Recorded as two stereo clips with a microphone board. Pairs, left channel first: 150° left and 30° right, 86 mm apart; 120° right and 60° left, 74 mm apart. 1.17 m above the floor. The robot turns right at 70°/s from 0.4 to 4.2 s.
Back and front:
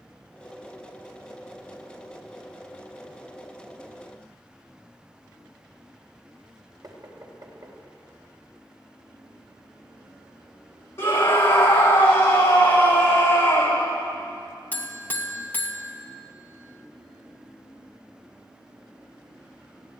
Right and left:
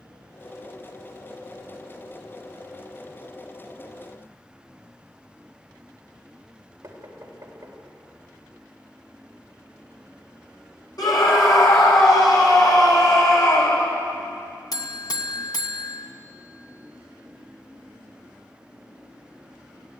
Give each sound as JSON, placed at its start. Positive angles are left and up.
{"t": 6.8, "sound": "knocking", "azimuth_deg": 10, "distance_m": 3.5}
{"t": 11.0, "sound": "a scream", "azimuth_deg": -150, "distance_m": 4.5}
{"t": 14.7, "sound": "a buzzer", "azimuth_deg": -145, "distance_m": 1.8}